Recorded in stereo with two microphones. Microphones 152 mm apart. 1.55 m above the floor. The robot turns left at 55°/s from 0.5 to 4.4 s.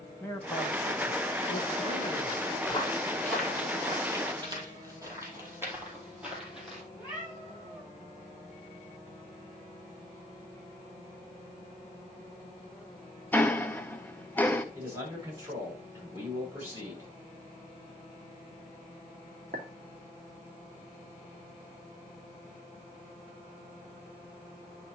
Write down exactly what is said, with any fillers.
Mayor It is under control, and we will proceed.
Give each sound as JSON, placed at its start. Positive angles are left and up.
{"t": 0.2, "sound": "a man speaking", "azimuth_deg": 165, "distance_m": 2.5}
{"t": 2.6, "sound": "footsteps", "side_deg": 35, "distance_m": 3.5}
{"t": 6.9, "sound": "a cat meowing", "side_deg": -10, "distance_m": 6.5}
{"t": 13.3, "sound": "ticking", "side_deg": 10, "distance_m": 0.8}
{"t": 14.8, "sound": "a man speaking", "side_deg": -15, "distance_m": 8.5}
{"t": 19.5, "sound": "a clink", "side_deg": -70, "distance_m": 2.0}